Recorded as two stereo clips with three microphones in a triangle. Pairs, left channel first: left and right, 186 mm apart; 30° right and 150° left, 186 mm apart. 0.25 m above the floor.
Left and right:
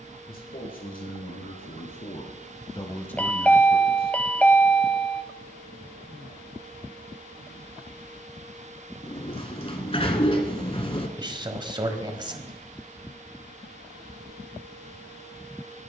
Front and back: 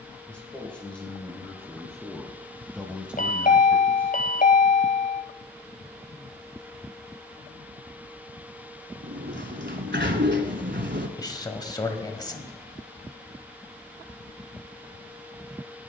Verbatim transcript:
This pulse is in order forty-four. Double the time now, please. So sort of innocent.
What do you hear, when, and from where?
0.3 s a man speaking: 50° left, 4 m; by 4.1 s 135° right, 1.6 m
3.2 s a chime: 5° left, 0.7 m
9.0 s a sliding door: 145° left, 1.0 m
11.2 s a man speaking: 65° right, 1.1 m